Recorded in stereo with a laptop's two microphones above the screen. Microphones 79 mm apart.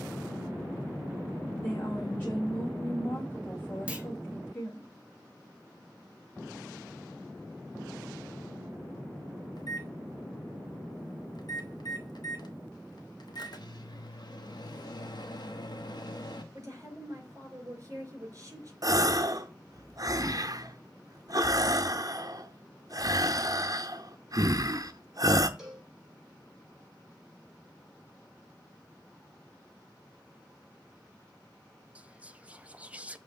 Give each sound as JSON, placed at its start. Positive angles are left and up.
{"t": 1.6, "sound": "a woman speaking", "side_deg": 25, "distance_m": 1.9}
{"t": 3.9, "sound": "a clunk", "side_deg": -15, "distance_m": 1.0}
{"t": 9.6, "sound": "a microwave", "side_deg": 60, "distance_m": 0.9}
{"t": 16.5, "sound": "a woman speaking", "side_deg": -40, "distance_m": 4.0}
{"t": 18.8, "sound": "a gasp", "side_deg": -50, "distance_m": 0.7}
{"t": 25.6, "sound": "a cowbell", "side_deg": -10, "distance_m": 4.5}
{"t": 31.9, "sound": "whispering", "side_deg": -15, "distance_m": 0.6}